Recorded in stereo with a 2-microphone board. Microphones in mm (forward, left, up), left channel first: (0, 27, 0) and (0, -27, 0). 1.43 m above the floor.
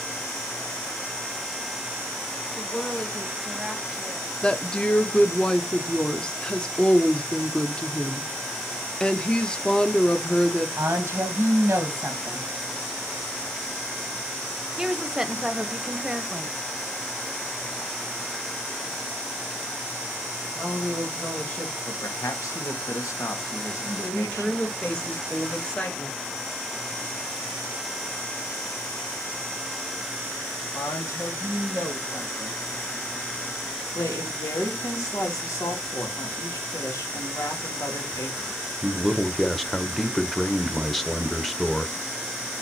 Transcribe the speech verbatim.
world is miraculous. That dear good wife of yours has always been good to him, and he's fonder of her than... Until he knows something. Here's a sentence I hope you can translate. Oh, we will tell the ship, but perhaps he will put a stop to his indignation. Return with faces full of excitement. Until he knows something. Lay a very thin slice of salt pork on each dish and wrap in buttered paper. You little guess how deep it drained my slender store.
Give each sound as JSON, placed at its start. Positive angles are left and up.
{"t": 2.6, "sound": "a woman speaking", "side_deg": 20, "distance_m": 1.1}
{"t": 4.4, "sound": "a woman speaking", "side_deg": 15, "distance_m": 0.8}
{"t": 10.8, "sound": "a woman speaking", "side_deg": -45, "distance_m": 2.0}
{"t": 14.8, "sound": "a woman speaking", "side_deg": -10, "distance_m": 0.9}
{"t": 20.6, "sound": "a man speaking", "side_deg": 5, "distance_m": 2.0}
{"t": 21.9, "sound": "a man speaking", "side_deg": 75, "distance_m": 1.7}
{"t": 24.0, "sound": "a woman speaking", "side_deg": 20, "distance_m": 3.0}
{"t": 30.7, "sound": "a woman speaking", "side_deg": 70, "distance_m": 2.5}
{"t": 34.0, "sound": "a woman speaking", "side_deg": 85, "distance_m": 3.0}
{"t": 38.8, "sound": "a man speaking", "side_deg": 5, "distance_m": 1.0}